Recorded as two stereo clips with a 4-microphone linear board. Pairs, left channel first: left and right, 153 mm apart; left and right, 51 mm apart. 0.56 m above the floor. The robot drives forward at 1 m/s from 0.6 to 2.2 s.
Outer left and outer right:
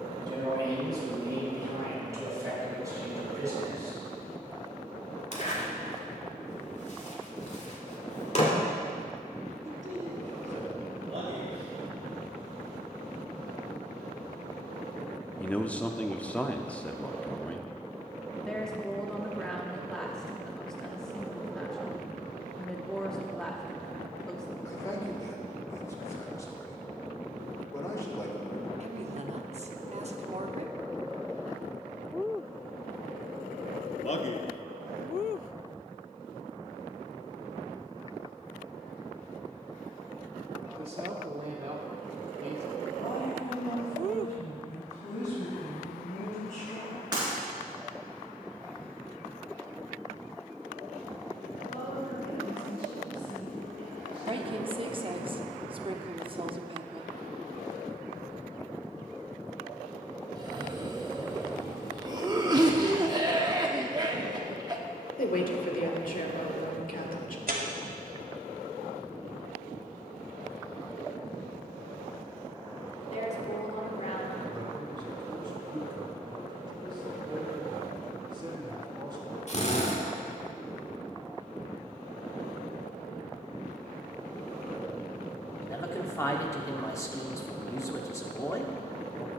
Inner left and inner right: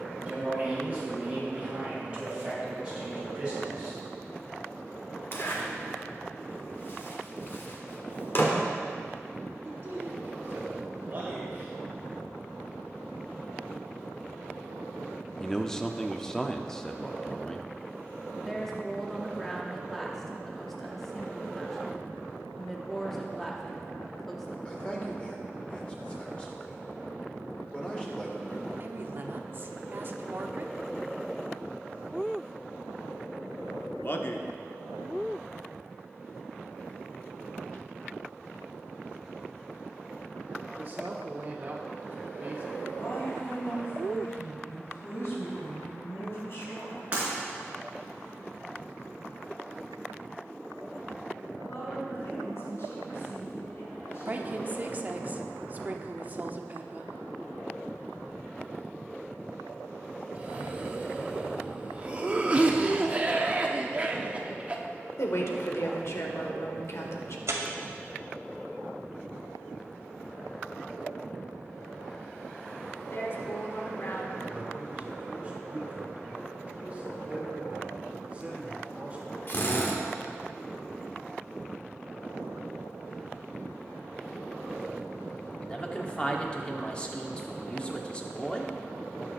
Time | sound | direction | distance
0.3 | a man speaking | 30° right (ahead or behind) | 4.5 m
5.3 | a zipper | 50° left (ahead or behind) | 1.9 m
9.6 | a man speaking | 50° right (ahead or behind) | 1.9 m
11.0 | a man speaking | 40° right (ahead or behind) | 2.5 m
15.4 | a man speaking | 10° left (ahead or behind) | 0.8 m
18.3 | a woman speaking | 5° left (ahead or behind) | 0.9 m
24.6 | a man speaking | 20° left (ahead or behind) | 2 m
28.8 | a woman speaking | 45° right (ahead or behind) | 0.9 m
34.0 | a man speaking | 45° left (ahead or behind) | 0.9 m
40.7 | a man speaking | 35° right (ahead or behind) | 1.0 m
43.0 | a woman speaking | 55° left (ahead or behind) | 3 m
47.1 | breaking glass | 30° right (ahead or behind) | 4.5 m
51.5 | a woman speaking | 65° left (ahead or behind) | 4 m
54.2 | a woman speaking | 35° right (ahead or behind) | 0.8 m
60.4 | a cough | 25° right (ahead or behind) | 0.9 m
65.2 | a woman speaking | 65° left (ahead or behind) | 1.6 m
67.5 | tearing paper | 70° right (ahead or behind) | 1.7 m
73.0 | a woman speaking | 50° left (ahead or behind) | 1.6 m
74.4 | a man speaking | 30° right (ahead or behind) | 1.9 m
79.5 | a drill | 45° left (ahead or behind) | 1.5 m
85.6 | a man speaking | 20° left (ahead or behind) | 1.3 m